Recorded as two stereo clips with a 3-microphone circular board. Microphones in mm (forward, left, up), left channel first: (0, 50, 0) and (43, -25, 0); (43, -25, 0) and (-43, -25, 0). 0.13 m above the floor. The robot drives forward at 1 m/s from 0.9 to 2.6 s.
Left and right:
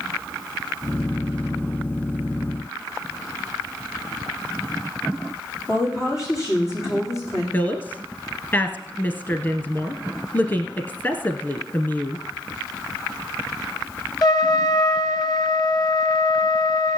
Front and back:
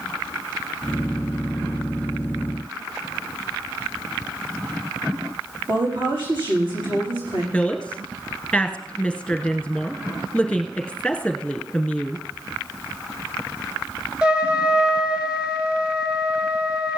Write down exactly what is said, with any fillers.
While he polished his shoes, he told his claim. Phyllis? Asked Mister Dinsmore, looking excessively amused.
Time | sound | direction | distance
5.7 | a woman speaking | 170° left | 7.5 m
7.5 | a woman speaking | 70° left | 1.4 m
14.2 | a trumpet | 110° left | 1.2 m